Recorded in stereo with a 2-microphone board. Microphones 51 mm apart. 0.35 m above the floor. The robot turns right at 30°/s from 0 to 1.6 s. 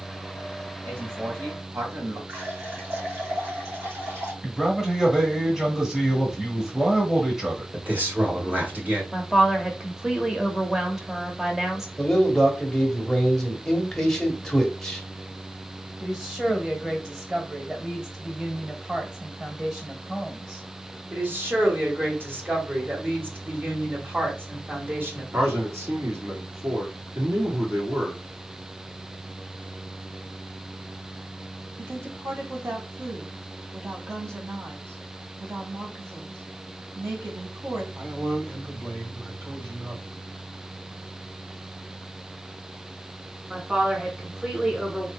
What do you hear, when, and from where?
0.8 s a man speaking: 50° right (ahead or behind), 2 m; by 2.2 s 60° right (ahead or behind), 2 m
2.3 s a running tap: 60° right (ahead or behind), 2.5 m
4.4 s a man speaking: 10° right (ahead or behind), 1.7 m
7.7 s a man speaking: 30° right (ahead or behind), 1.3 m
9.1 s a woman speaking: 10° right (ahead or behind), 1.0 m
12.0 s a man speaking: 10° left (ahead or behind), 1.2 m
16.0 s a woman speaking: 15° right (ahead or behind), 1.2 m
21.1 s a woman speaking: 40° right (ahead or behind), 1.8 m
25.3 s a man speaking: 60° right (ahead or behind), 3 m
31.8 s a woman speaking: 60° right (ahead or behind), 2 m
38.0 s a man speaking: 50° right (ahead or behind), 2 m
43.5 s a woman speaking: 15° right (ahead or behind), 1.7 m